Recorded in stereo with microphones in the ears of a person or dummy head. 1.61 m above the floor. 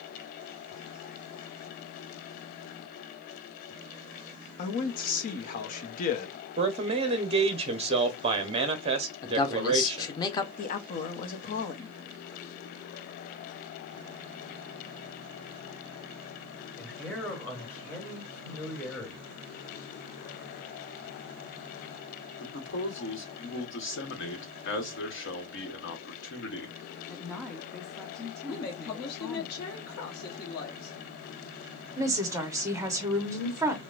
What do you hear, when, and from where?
4.6 s a man speaking: 50° left (ahead or behind), 0.8 m
6.6 s a man speaking: 35° right (ahead or behind), 0.8 m
9.2 s a man speaking: 25° left (ahead or behind), 0.8 m
10.6 s a woman speaking: 45° left (ahead or behind), 0.8 m
16.8 s a man speaking: 15° left (ahead or behind), 2.5 m
22.4 s a man speaking: 70° left (ahead or behind), 1.2 m
27.1 s a woman speaking: centre (ahead or behind), 0.7 m
28.5 s a woman speaking: 65° left (ahead or behind), 1.1 m
32.0 s a woman speaking: 15° right (ahead or behind), 1.1 m